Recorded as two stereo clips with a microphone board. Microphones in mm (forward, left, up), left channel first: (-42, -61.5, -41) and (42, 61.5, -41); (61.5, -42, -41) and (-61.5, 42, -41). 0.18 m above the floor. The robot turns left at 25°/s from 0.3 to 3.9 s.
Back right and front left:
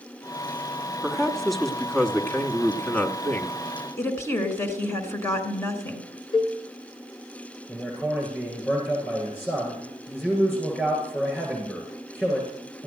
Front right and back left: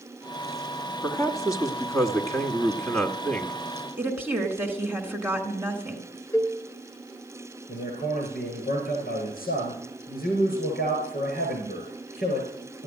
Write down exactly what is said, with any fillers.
Perhaps this was because the kangaroo cannot think. It appeared that he had forgotten nothing. In their corners being burnt up by the sun, the Zulus look out for a heaven bird, kill it,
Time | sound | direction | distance
1.0 | a man speaking | 25° right | 1.3 m
4.0 | a woman speaking | 160° right | 1.7 m
6.3 | a cowbell | 95° right | 1.0 m
7.7 | a man speaking | 45° right | 9 m